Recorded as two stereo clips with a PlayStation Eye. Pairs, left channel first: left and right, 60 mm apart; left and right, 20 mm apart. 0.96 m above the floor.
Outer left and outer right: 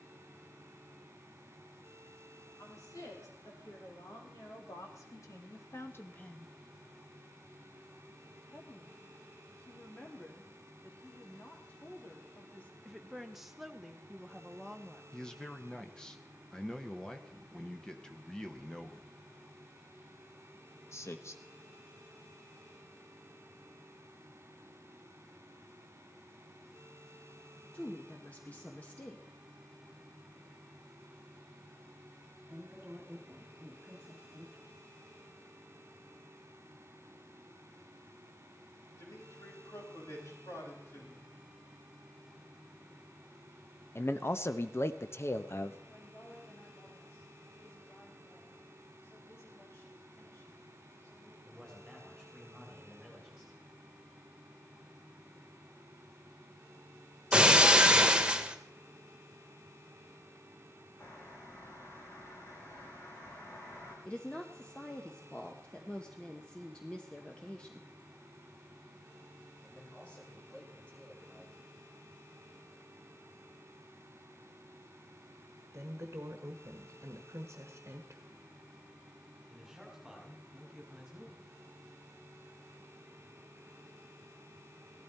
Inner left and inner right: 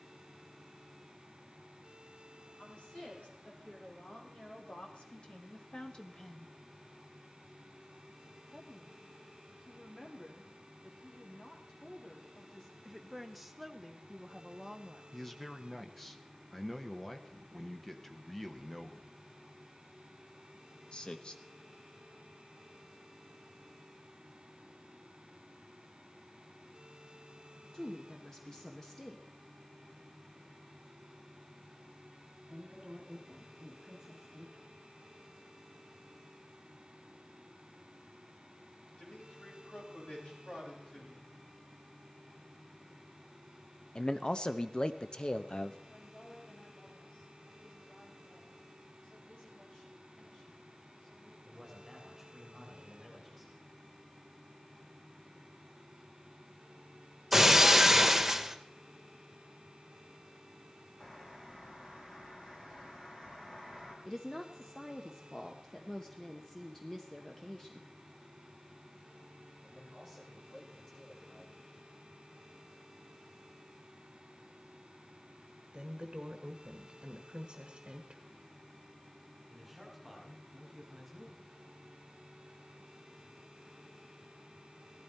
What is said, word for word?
On the sixth appeared a long, narrow box containing a fountain pen. Suddenly, he remembered that he had not told her of this. If it burns slowly, he will have a long life. He is very nice. I know you'll like him when you get to really know him. Sixth. Truly, there must be some mistake. Then the door opened and the princess entered. Dmitri Prokofiev brought it to me. And men also relate the tale of when Boris and her brothers busy buying bread, so busy what should finish him. So there wasn't that much free money in the villages. It is not society's fault that most men seem to miss their vocation. And then also relate the tale of... Then the door opened and the princess entered. In de sharpsparing dank je van het snoep.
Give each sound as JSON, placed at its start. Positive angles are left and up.
{"t": 2.6, "sound": "a woman speaking", "side_deg": 80, "distance_m": 5.0}
{"t": 8.5, "sound": "a woman speaking", "side_deg": 30, "distance_m": 2.5}
{"t": 12.8, "sound": "a woman speaking", "side_deg": -5, "distance_m": 0.8}
{"t": 15.1, "sound": "a man speaking", "side_deg": 10, "distance_m": 1.1}
{"t": 20.9, "sound": "a man speaking", "side_deg": 55, "distance_m": 1.1}
{"t": 27.7, "sound": "a woman speaking", "side_deg": 25, "distance_m": 1.1}
{"t": 32.5, "sound": "a woman speaking", "side_deg": -25, "distance_m": 2.0}
{"t": 39.0, "sound": "a man speaking", "side_deg": 70, "distance_m": 6.0}
{"t": 44.0, "sound": "a man speaking", "side_deg": 45, "distance_m": 0.8}
{"t": 45.9, "sound": "a woman speaking", "side_deg": 50, "distance_m": 5.0}
{"t": 51.5, "sound": "a man speaking", "side_deg": 5, "distance_m": 5.0}
{"t": 57.3, "sound": "breaking glass", "side_deg": -15, "distance_m": 0.8}
{"t": 61.0, "sound": "a bird", "side_deg": 55, "distance_m": 3.5}
{"t": 64.0, "sound": "a woman speaking", "side_deg": 15, "distance_m": 0.9}
{"t": 69.6, "sound": "a man speaking", "side_deg": 20, "distance_m": 6.0}
{"t": 75.7, "sound": "a woman speaking", "side_deg": -45, "distance_m": 1.3}
{"t": 79.5, "sound": "a man speaking", "side_deg": -5, "distance_m": 5.5}